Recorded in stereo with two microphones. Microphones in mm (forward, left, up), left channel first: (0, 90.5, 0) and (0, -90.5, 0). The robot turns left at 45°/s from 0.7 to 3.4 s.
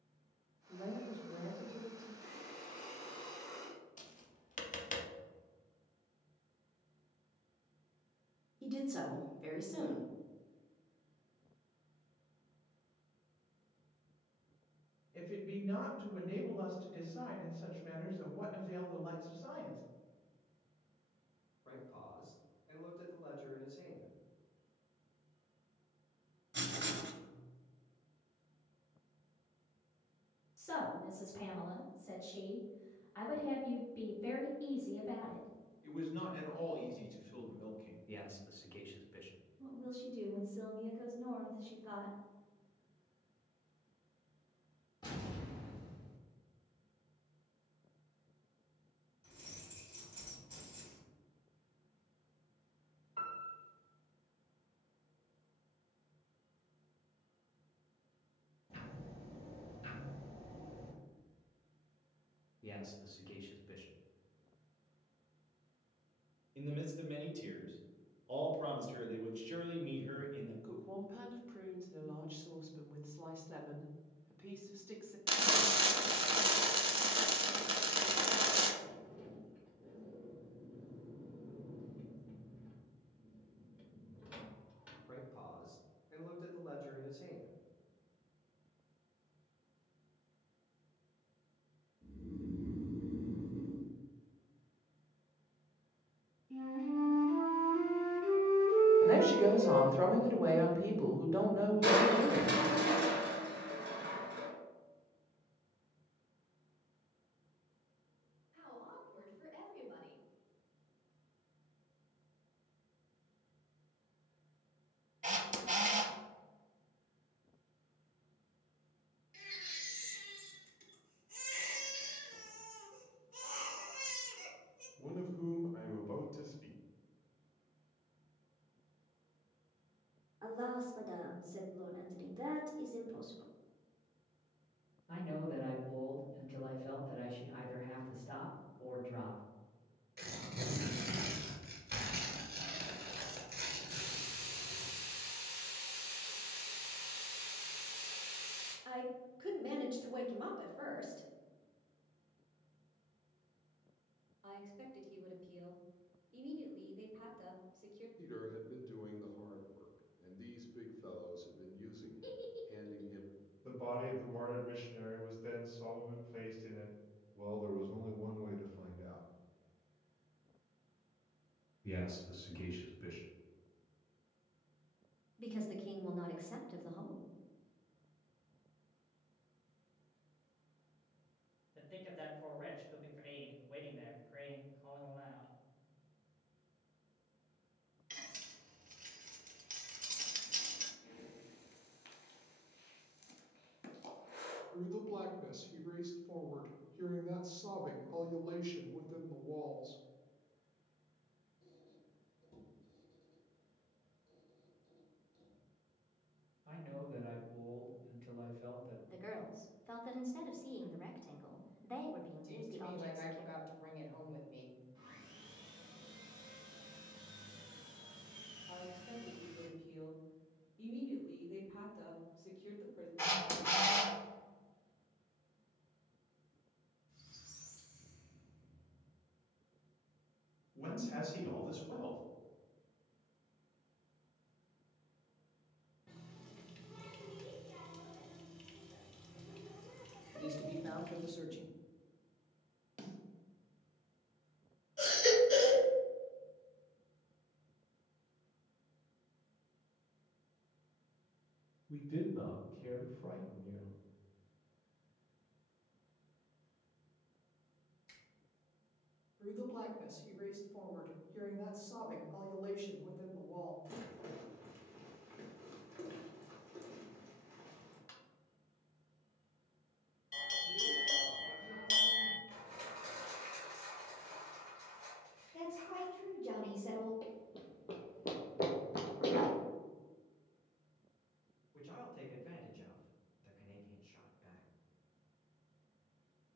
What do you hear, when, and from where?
0.7 s a woman speaking: 10° right (ahead or behind), 1.2 m; by 2.1 s 20° right (ahead or behind), 1.2 m
2.2 s breathing: 75° left, 0.9 m; by 3.8 s 20° left, 0.9 m
4.0 s tapping: 45° left (ahead or behind), 0.6 m
8.6 s a woman speaking: 5° right (ahead or behind), 1.0 m
15.1 s a woman speaking: 10° left (ahead or behind), 1.6 m
21.6 s a man speaking: 30° left (ahead or behind), 1.6 m
26.5 s writing: 85° right, 0.5 m
30.6 s a woman speaking: 15° left (ahead or behind), 1.7 m
35.8 s a man speaking: 50° left (ahead or behind), 1.3 m
38.1 s a man speaking: 10° left (ahead or behind), 0.9 m
39.6 s a woman speaking: 15° right (ahead or behind), 1.8 m
45.0 s an explosion: 25° left (ahead or behind), 1.4 m
49.2 s keys jangling: 30° right (ahead or behind), 1.9 m
53.2 s a piano: 35° right (ahead or behind), 2.0 m
58.7 s ticking: 35° left (ahead or behind), 2.0 m
62.6 s a man speaking: 20° left (ahead or behind), 0.8 m
66.5 s a man speaking: 40° right (ahead or behind), 1.2 m
70.6 s a woman speaking: 10° right (ahead or behind), 0.9 m
75.3 s frying: 30° right (ahead or behind), 0.6 m
78.8 s a sliding door: 10° right (ahead or behind), 1.4 m
85.1 s a man speaking: 20° left (ahead or behind), 0.8 m
92.0 s snoring: 15° right (ahead or behind), 1.8 m
96.5 s a flute: centre (ahead or behind), 1.8 m
99.0 s a woman speaking: 15° right (ahead or behind), 0.8 m
101.8 s crushing: 85° right, 1.0 m
108.5 s a woman speaking: 55° right (ahead or behind), 1.8 m
115.2 s a camera shutter: 45° right (ahead or behind), 0.6 m
119.3 s a baby crying: 50° right (ahead or behind), 1.2 m
125.0 s a man speaking: 15° left (ahead or behind), 1.1 m
130.4 s a woman speaking: 25° right (ahead or behind), 0.8 m
135.1 s a man speaking: 50° left (ahead or behind), 1.7 m
140.2 s tearing paper: 60° right (ahead or behind), 0.9 m
143.9 s frying: 65° left (ahead or behind), 1.3 m
148.8 s a woman speaking: 25° right (ahead or behind), 1.1 m
154.4 s a woman speaking: 45° right (ahead or behind), 1.2 m
158.2 s a man speaking: 20° left (ahead or behind), 0.7 m
162.2 s a giggle: 20° left (ahead or behind), 0.8 m
163.6 s a man speaking: centre (ahead or behind), 1.8 m
167.3 s a man speaking: 45° right (ahead or behind), 1.0 m
171.8 s a man speaking: 20° left (ahead or behind), 1.9 m
175.4 s a woman speaking: 5° left (ahead or behind), 1.0 m
181.8 s a man speaking: centre (ahead or behind), 1.1 m
188.1 s cutlery clinking: 50° right (ahead or behind), 0.5 m
191.0 s breathing: 70° left (ahead or behind), 0.8 m
194.7 s a woman speaking: 20° right (ahead or behind), 1.0 m
201.6 s a squeak: 55° left (ahead or behind), 1.4 m
206.7 s a man speaking: 50° right (ahead or behind), 1.9 m
209.1 s a woman speaking: 10° left (ahead or behind), 0.8 m
212.4 s a woman speaking: 55° left (ahead or behind), 1.4 m
214.9 s sawing: 25° right (ahead or behind), 1.2 m
218.7 s a woman speaking: 35° left (ahead or behind), 1.2 m
223.2 s a camera shutter: 15° left (ahead or behind), 1.0 m
227.1 s a squeak: 50° right (ahead or behind), 1.6 m
230.8 s a man speaking: 55° left (ahead or behind), 1.5 m
236.1 s a running tap: 5° left (ahead or behind), 0.7 m
240.3 s a man speaking: centre (ahead or behind), 1.1 m
243.0 s a snare drum: 40° right (ahead or behind), 0.8 m
245.0 s a baby crying: 45° left (ahead or behind), 1.9 m
251.9 s a man speaking: 45° left (ahead or behind), 1.9 m
258.1 s a finger snap: 60° left (ahead or behind), 1.4 m
259.4 s a woman speaking: 15° left (ahead or behind), 1.5 m
263.9 s a rattle: 15° right (ahead or behind), 1.1 m
268.1 s a snare drum: 15° left (ahead or behind), 0.6 m
270.3 s a bell: 45° left (ahead or behind), 0.6 m
272.5 s crushing: 40° right (ahead or behind), 1.7 m
275.5 s a woman speaking: 35° left (ahead or behind), 1.3 m
277.2 s running footsteps: 20° left (ahead or behind), 1.1 m; by 279.5 s 75° left (ahead or behind), 1.3 m
281.7 s a man speaking: 50° left (ahead or behind), 1.8 m